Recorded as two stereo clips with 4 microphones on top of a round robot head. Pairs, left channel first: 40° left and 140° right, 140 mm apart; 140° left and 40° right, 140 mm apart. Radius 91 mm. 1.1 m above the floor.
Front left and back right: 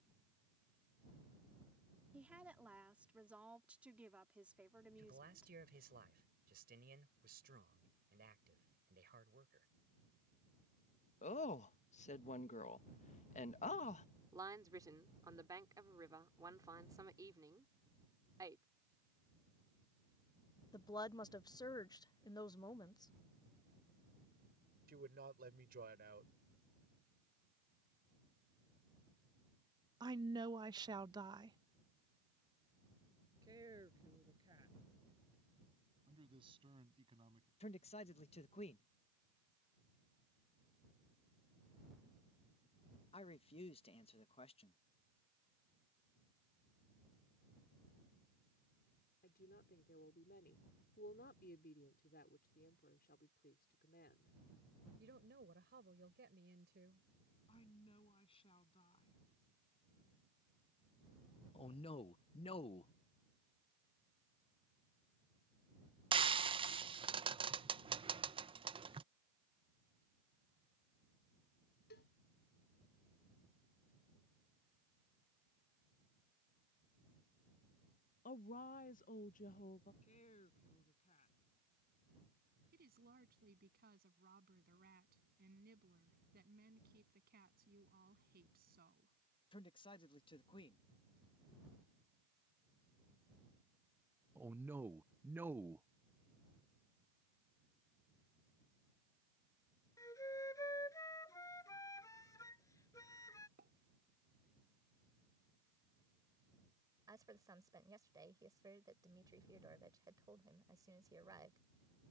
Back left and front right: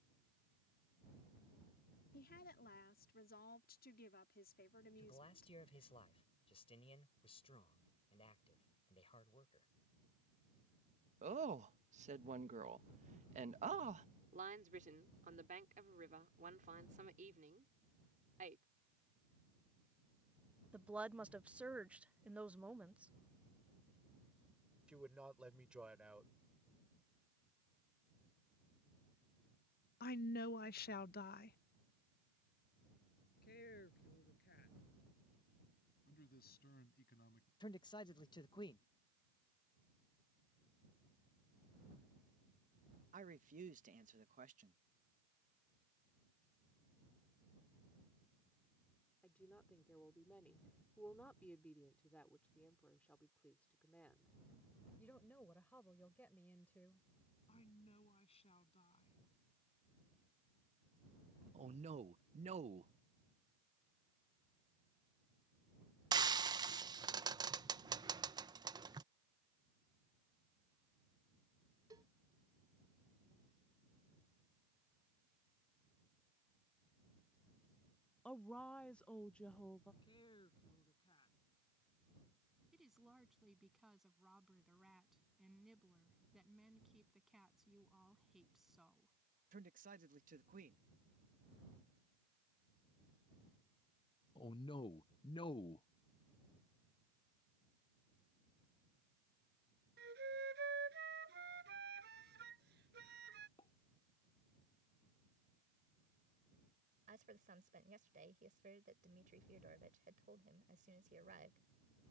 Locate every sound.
2.1 s a woman speaking: 135° left
5.0 s a man speaking: 165° right
11.2 s a woman speaking: straight ahead
14.3 s a woman speaking: 75° right
20.7 s a woman speaking: 35° left
24.9 s a man speaking: 120° right
30.0 s a woman speaking: 155° left
33.4 s a woman speaking: 150° left
36.1 s a man speaking: 160° left
37.6 s a man speaking: 85° left
43.1 s a man speaking: 10° right
49.2 s a woman speaking: 60° left
55.0 s a woman speaking: 140° right
57.5 s a woman speaking: 90° left
61.5 s a man speaking: 5° right
66.1 s frying: 95° right
71.9 s a cowbell: 25° left
78.2 s a woman speaking: 60° left
80.0 s a woman speaking: 85° left
82.7 s a woman speaking: 125° right
89.5 s a man speaking: 15° right
94.3 s a man speaking: 150° left
100.0 s a flute: 30° right
103.6 s a pop: 160° right
107.1 s a woman speaking: 75° right